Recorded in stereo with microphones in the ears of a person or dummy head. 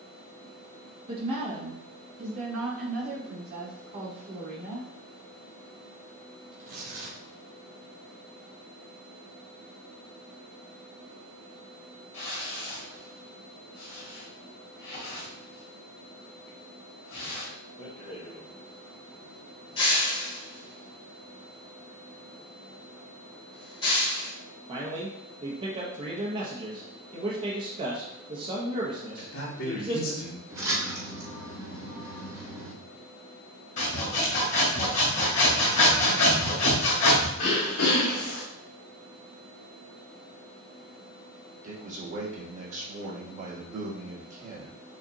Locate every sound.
1.1 s a woman speaking: 35° right (ahead or behind), 1.1 m; by 4.9 s 45° right (ahead or behind), 3.5 m
6.5 s tearing paper: 50° right (ahead or behind), 2.5 m
12.1 s a whoosh: 40° left (ahead or behind), 2.5 m
17.8 s a rattle: 30° left (ahead or behind), 1.3 m
24.7 s a man speaking: 30° right (ahead or behind), 1.1 m
29.2 s a man speaking: 60° left (ahead or behind), 1.3 m
30.5 s a splash: 20° right (ahead or behind), 1.8 m
33.8 s sawing: 45° left (ahead or behind), 2.5 m
37.4 s throat clearing: 60° left (ahead or behind), 2.0 m
41.6 s a man speaking: 45° right (ahead or behind), 2.5 m